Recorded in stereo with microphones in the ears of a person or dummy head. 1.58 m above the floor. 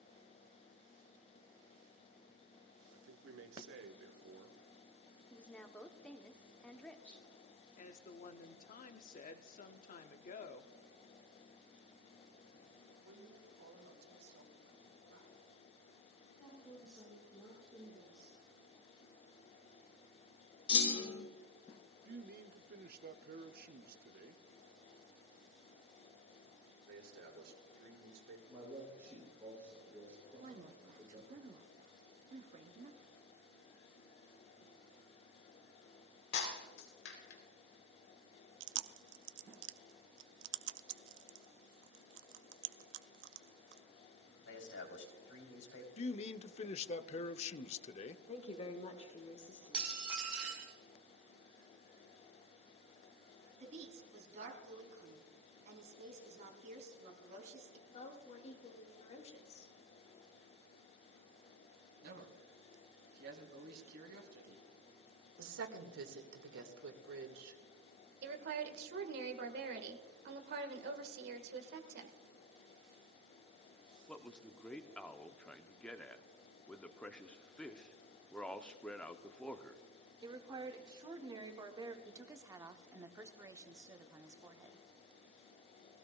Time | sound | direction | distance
2.9 | a man speaking | 85° right | 1.3 m
5.3 | a woman speaking | 10° left (ahead or behind) | 0.9 m
7.8 | a woman speaking | 55° left (ahead or behind) | 0.7 m
13.0 | a woman speaking | 70° right (ahead or behind) | 4 m
16.4 | a woman speaking | centre (ahead or behind) | 5.5 m
20.7 | a clunk | 30° left (ahead or behind) | 2.5 m
22.1 | a man speaking | 45° right (ahead or behind) | 0.7 m
26.9 | a man speaking | 65° right (ahead or behind) | 5.5 m
28.5 | a man speaking | 15° right (ahead or behind) | 6 m
30.4 | a woman speaking | 35° right (ahead or behind) | 0.9 m
36.3 | breaking glass | 65° left (ahead or behind) | 3.5 m
38.6 | chewing | 75° right (ahead or behind) | 0.8 m
44.5 | a man speaking | 85° left | 3.5 m
46.0 | a man speaking | 35° left (ahead or behind) | 0.7 m
48.3 | a woman speaking | 45° left (ahead or behind) | 1.6 m
49.7 | dishes clattering | 10° right (ahead or behind) | 4 m
53.6 | a woman speaking | 50° right (ahead or behind) | 3.5 m
57.9 | a woman speaking | 35° left (ahead or behind) | 3 m
62.0 | a man speaking | 65° right (ahead or behind) | 3.5 m
65.4 | a woman speaking | 75° right (ahead or behind) | 1.8 m
68.2 | a woman speaking | 65° right (ahead or behind) | 1.7 m
74.1 | a man speaking | 10° left (ahead or behind) | 0.8 m
80.2 | a woman speaking | 20° right (ahead or behind) | 1.8 m
82.0 | a woman speaking | 10° right (ahead or behind) | 0.9 m